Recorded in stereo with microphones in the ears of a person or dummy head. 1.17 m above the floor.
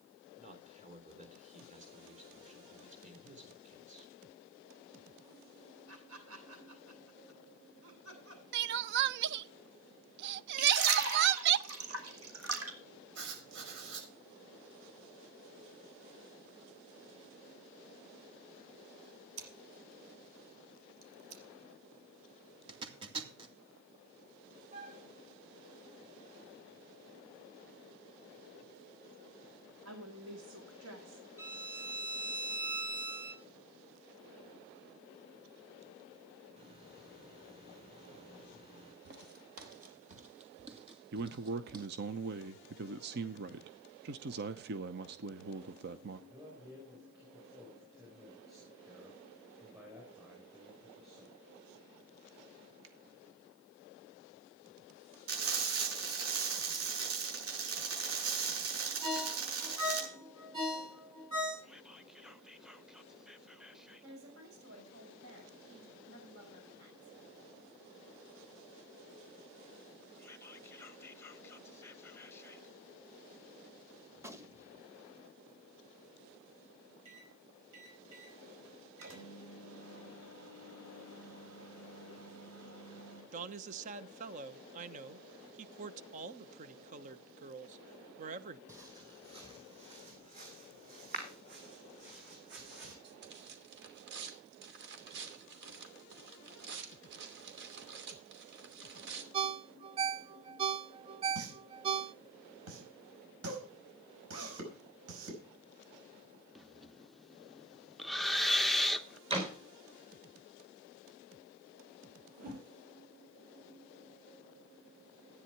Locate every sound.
0.4 s a man speaking: 40° right (ahead or behind), 3.5 m
5.9 s laughter: 75° right (ahead or behind), 9 m
8.5 s crying: 55° right (ahead or behind), 0.6 m
10.6 s a splash: 80° right, 3.5 m
13.2 s writing: 65° right (ahead or behind), 6 m
19.4 s scissors: 70° right (ahead or behind), 4 m
22.7 s a zipper: 25° right (ahead or behind), 2 m
24.7 s a flute: 55° right (ahead or behind), 6.5 m
29.9 s a woman speaking: 85° right, 1.9 m
31.4 s a violin: 10° right (ahead or behind), 0.9 m
36.6 s a hiss: 35° right (ahead or behind), 3.5 m
39.0 s footsteps: 50° right (ahead or behind), 2 m; by 41.9 s 20° right (ahead or behind), 3 m
41.1 s a man speaking: 60° right (ahead or behind), 0.6 m
46.3 s a man speaking: 15° right (ahead or behind), 4.5 m
52.8 s a finger snap: 65° right (ahead or behind), 1.8 m
55.3 s frying: 85° right, 7.5 m
59.0 s a ringtone: 25° right (ahead or behind), 8 m
61.6 s whispering: 5° right (ahead or behind), 0.7 m
64.0 s a woman speaking: 80° right, 5.5 m
70.2 s whispering: 15° left (ahead or behind), 1.7 m
74.2 s a gunshot: 20° right (ahead or behind), 1.3 m
77.0 s a microwave: 85° right, 5 m
83.3 s a woman speaking: 45° right (ahead or behind), 0.9 m
88.7 s footsteps: 15° right (ahead or behind), 3 m; by 92.9 s 65° right (ahead or behind), 4.5 m
93.0 s tearing paper: 60° right (ahead or behind), 2.5 m
99.3 s a ringtone: 25° right (ahead or behind), 0.5 m
101.3 s a pop: 80° right, 5 m
106.5 s breathing: centre (ahead or behind), 0.8 m
109.3 s a door slam: 35° right (ahead or behind), 4 m
112.4 s a whoosh: 50° right (ahead or behind), 6.5 m